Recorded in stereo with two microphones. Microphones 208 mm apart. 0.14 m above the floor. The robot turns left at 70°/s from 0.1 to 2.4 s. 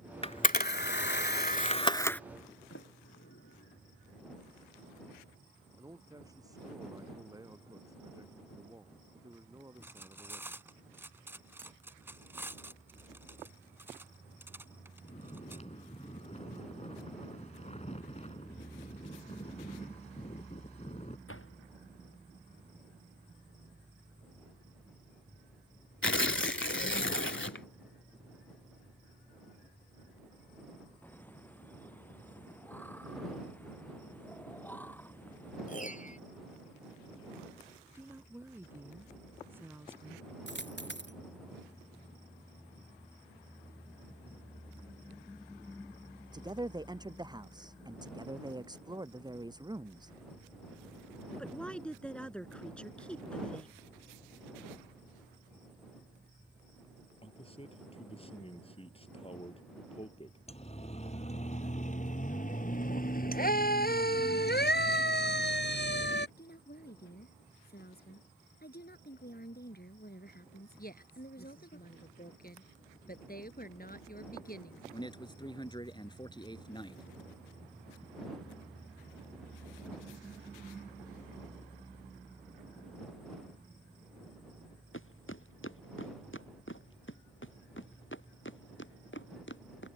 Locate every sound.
0.2 s a camera shutter: 145° left; by 2.2 s 5° left
2.7 s a sliding door: 80° left
5.8 s a man speaking: 15° right (ahead or behind)
9.8 s cutlery clinking: 10° right (ahead or behind)
15.0 s snoring: 30° left (ahead or behind)
21.3 s a door slam: 80° left
26.0 s tearing paper: 70° left (ahead or behind)
31.0 s laughter: 10° left (ahead or behind)
35.7 s a piano: 40° left (ahead or behind)
38.0 s a woman speaking: 10° right (ahead or behind)
40.5 s a dropped coin: 60° left (ahead or behind)
46.3 s a man speaking: 20° right (ahead or behind)
51.4 s a woman speaking: 5° left (ahead or behind)
57.2 s a man speaking: 30° left (ahead or behind)
60.5 s a siren: 30° left (ahead or behind); by 66.3 s 55° left (ahead or behind)
66.4 s a woman speaking: 50° left (ahead or behind)
70.8 s a woman speaking: 45° left (ahead or behind)
74.9 s a man speaking: 20° left (ahead or behind)
84.9 s footsteps: 75° left (ahead or behind); by 89.9 s 65° left (ahead or behind)